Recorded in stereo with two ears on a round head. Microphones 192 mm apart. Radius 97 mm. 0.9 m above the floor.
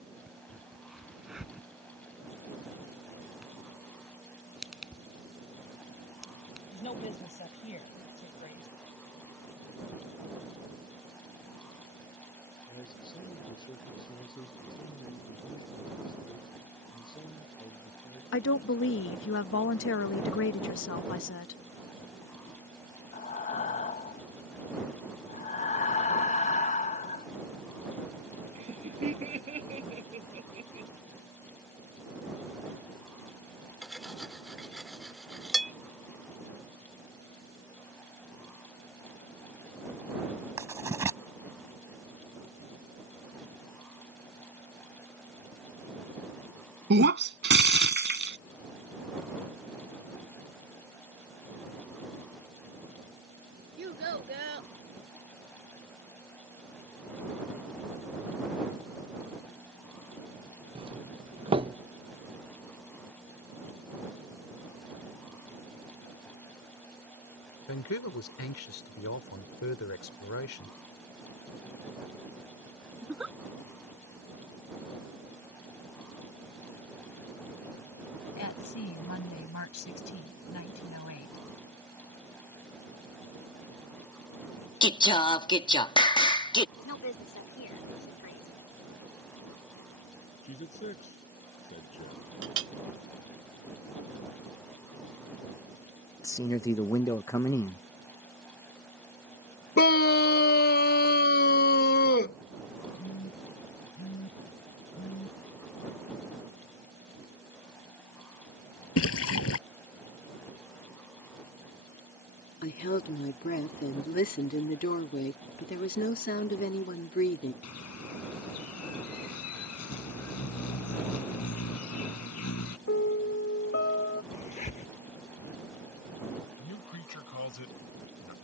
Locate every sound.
0.3 s a crack: centre (ahead or behind)
6.7 s a woman speaking: 30° left (ahead or behind)
12.7 s a man speaking: 20° left (ahead or behind)
18.3 s a woman speaking: 60° left (ahead or behind)
23.1 s breathing: 30° left (ahead or behind)
28.6 s laughter: 30° right (ahead or behind)
33.8 s cutlery clinking: centre (ahead or behind)
40.6 s writing: 15° right (ahead or behind)
46.9 s breaking glass: 50° right (ahead or behind)
53.8 s a child speaking: 45° right (ahead or behind)
60.8 s a doorbell: 25° right (ahead or behind)
67.7 s a man speaking: 75° left (ahead or behind)
73.0 s a giggle: 5° right (ahead or behind)
78.4 s a woman speaking: 80° left
84.8 s singing: 20° left (ahead or behind)
86.8 s a woman speaking: 70° left (ahead or behind)
90.4 s a man speaking: 35° left (ahead or behind)
92.4 s a clink: 60° right (ahead or behind)
96.2 s a man speaking: 15° left (ahead or behind)
99.8 s a scream: 45° left (ahead or behind)
103.0 s a phone buzzing: 60° left (ahead or behind)
109.0 s a splash: 70° left (ahead or behind)
112.6 s a woman speaking: 40° left (ahead or behind)
117.6 s a bird: 90° left
122.9 s a piano: 50° left (ahead or behind)
124.3 s a crack: 35° left (ahead or behind)
126.6 s a man speaking: 80° left